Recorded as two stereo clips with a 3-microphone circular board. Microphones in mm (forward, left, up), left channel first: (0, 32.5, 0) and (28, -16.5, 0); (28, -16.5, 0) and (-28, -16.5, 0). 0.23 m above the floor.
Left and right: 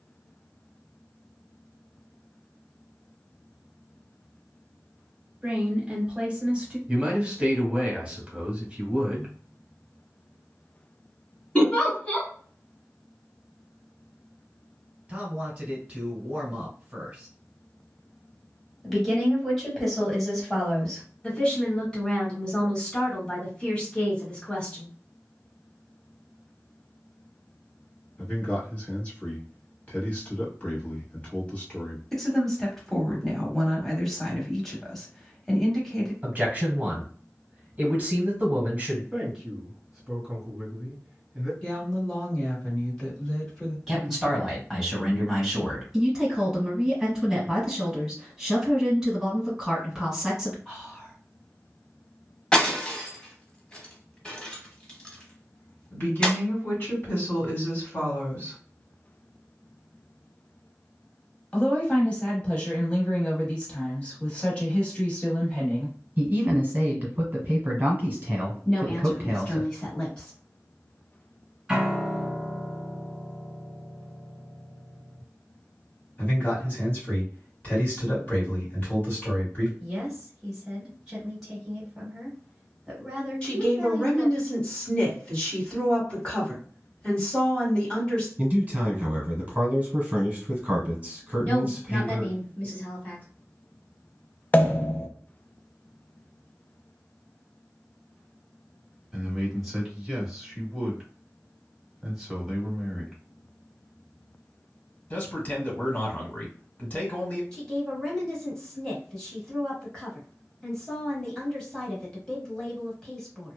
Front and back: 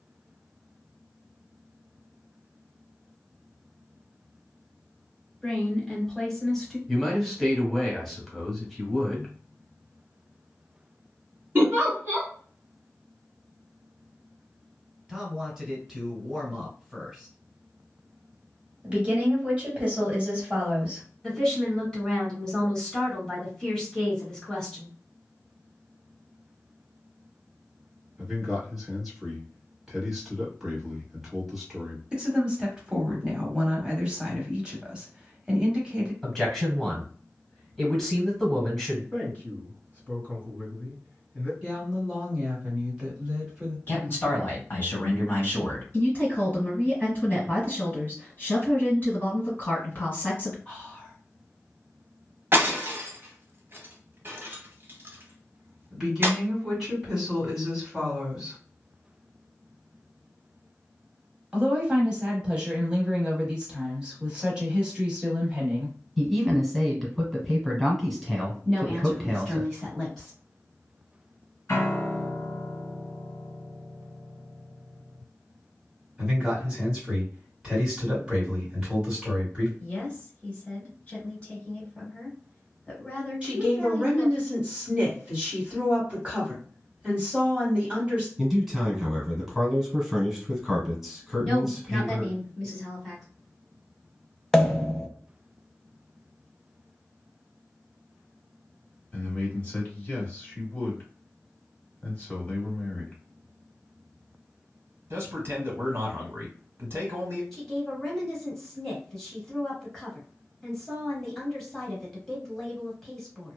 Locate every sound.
5.4 s a woman speaking: 75° right, 1.1 m
6.9 s a man speaking: 85° right, 1.1 m
11.6 s a giggle: 175° right, 1.6 m
15.1 s a man speaking: 105° right, 1.3 m
18.8 s a woman speaking: 155° right, 1.3 m
21.2 s a woman speaking: 60° left, 1.5 m
28.2 s a man speaking: 95° left, 1.2 m
32.1 s a woman speaking: 165° right, 1.0 m
36.2 s a man speaking: 90° right, 1.3 m
39.1 s a man speaking: 20° left, 1.6 m
41.6 s a woman speaking: 150° left, 1.4 m
43.9 s a man speaking: 35° left, 1.8 m
45.9 s a woman speaking: 25° left, 1.9 m
50.6 s whispering: 45° left, 1.7 m
52.5 s breaking glass: 175° right, 0.8 m
55.9 s a woman speaking: 105° left, 2.0 m
61.5 s a woman speaking: 135° left, 1.0 m
66.2 s a man speaking: 95° right, 1.3 m
68.7 s a woman speaking: 95° left, 1.2 m
71.7 s a piano: 20° left, 1.3 m
76.2 s a man speaking: 130° left, 1.7 m
79.8 s a woman speaking: 15° left, 1.0 m
83.4 s a woman speaking: 150° left, 1.6 m
88.4 s a man speaking: 95° right, 1.4 m
91.4 s a woman speaking: 80° left, 1.9 m
94.5 s a pop: 75° left, 0.6 m
99.1 s a man speaking: 25° left, 1.1 m
105.1 s a man speaking: 165° left, 1.5 m
107.5 s a woman speaking: 70° left, 1.2 m